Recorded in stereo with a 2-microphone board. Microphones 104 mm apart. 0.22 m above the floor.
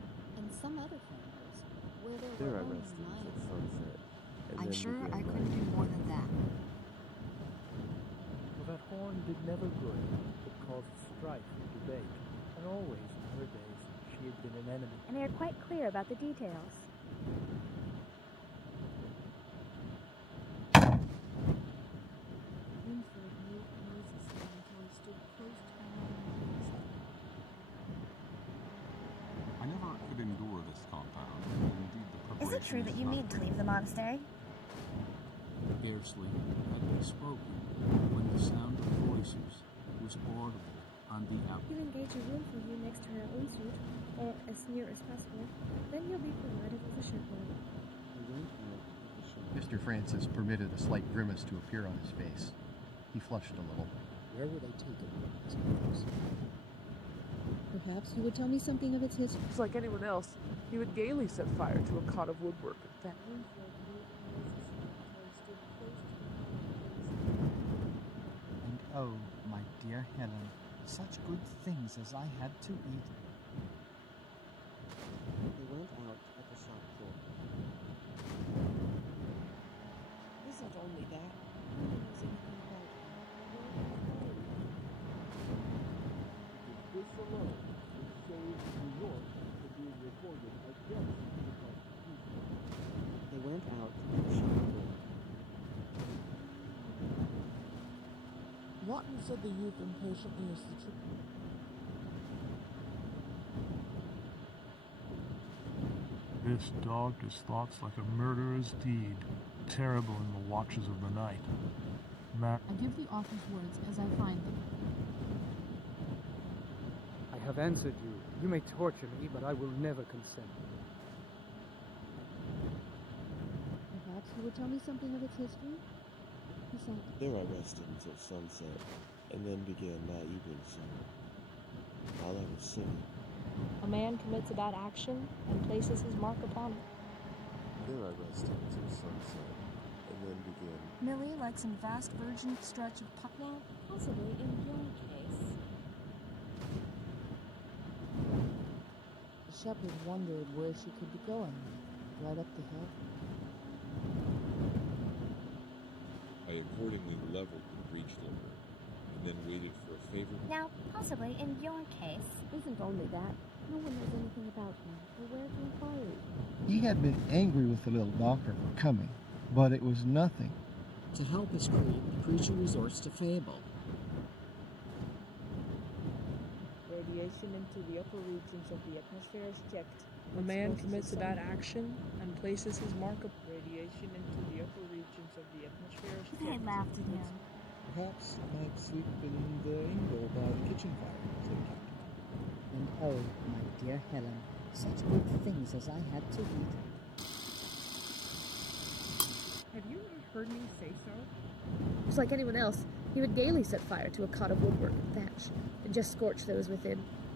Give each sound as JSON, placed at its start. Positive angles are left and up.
{"t": 0.4, "sound": "a woman speaking", "side_deg": -70}
{"t": 2.4, "sound": "a man speaking", "side_deg": -20}
{"t": 4.6, "sound": "a woman speaking", "side_deg": 5}
{"t": 8.6, "sound": "a man speaking", "side_deg": 15}
{"t": 15.1, "sound": "a woman speaking", "side_deg": 10}
{"t": 20.7, "sound": "a door slam", "side_deg": -5}
{"t": 22.8, "sound": "a woman speaking", "side_deg": 55}
{"t": 29.6, "sound": "a man speaking", "side_deg": 35}
{"t": 32.4, "sound": "a woman speaking", "side_deg": 25}
{"t": 35.8, "sound": "a man speaking", "side_deg": 45}
{"t": 41.7, "sound": "a woman speaking", "side_deg": -15}
{"t": 48.1, "sound": "a man speaking", "side_deg": -65}
{"t": 49.5, "sound": "a man speaking", "side_deg": -5}
{"t": 54.3, "sound": "a man speaking", "side_deg": -40}
{"t": 57.7, "sound": "a woman speaking", "side_deg": 55}
{"t": 59.5, "sound": "a woman speaking", "side_deg": 0}
{"t": 63.2, "sound": "a woman speaking", "side_deg": 50}
{"t": 68.6, "sound": "a man speaking", "side_deg": -30}
{"t": 75.6, "sound": "a man speaking", "side_deg": -65}
{"t": 80.4, "sound": "a woman speaking", "side_deg": 70}
{"t": 86.5, "sound": "a man speaking", "side_deg": 50}
{"t": 93.3, "sound": "a man speaking", "side_deg": -85}
{"t": 98.8, "sound": "a woman speaking", "side_deg": -50}
{"t": 106.4, "sound": "a man speaking", "side_deg": -10}
{"t": 112.7, "sound": "a woman speaking", "side_deg": -40}
{"t": 117.3, "sound": "a man speaking", "side_deg": -15}
{"t": 123.9, "sound": "a woman speaking", "side_deg": 35}
{"t": 127.2, "sound": "a man speaking", "side_deg": 70}
{"t": 133.8, "sound": "a woman speaking", "side_deg": 10}
{"t": 137.9, "sound": "a man speaking", "side_deg": -30}
{"t": 141.0, "sound": "a woman speaking", "side_deg": -35}
{"t": 143.4, "sound": "a woman speaking", "side_deg": 55}
{"t": 149.5, "sound": "a woman speaking", "side_deg": -40}
{"t": 156.4, "sound": "a man speaking", "side_deg": 65}
{"t": 160.5, "sound": "a woman speaking", "side_deg": -15}
{"t": 162.5, "sound": "a woman speaking", "side_deg": -40}
{"t": 166.7, "sound": "a man speaking", "side_deg": 10}
{"t": 171.2, "sound": "a woman speaking", "side_deg": 60}
{"t": 176.9, "sound": "a woman speaking", "side_deg": 30}
{"t": 180.4, "sound": "a woman speaking", "side_deg": 0}
{"t": 183.4, "sound": "a woman speaking", "side_deg": 5}
{"t": 186.3, "sound": "a woman speaking", "side_deg": 20}
{"t": 187.9, "sound": "a man speaking", "side_deg": 75}
{"t": 192.7, "sound": "a man speaking", "side_deg": -30}
{"t": 197.2, "sound": "a camera shutter", "side_deg": 45}
{"t": 199.7, "sound": "a woman speaking", "side_deg": 15}
{"t": 202.1, "sound": "a woman speaking", "side_deg": -35}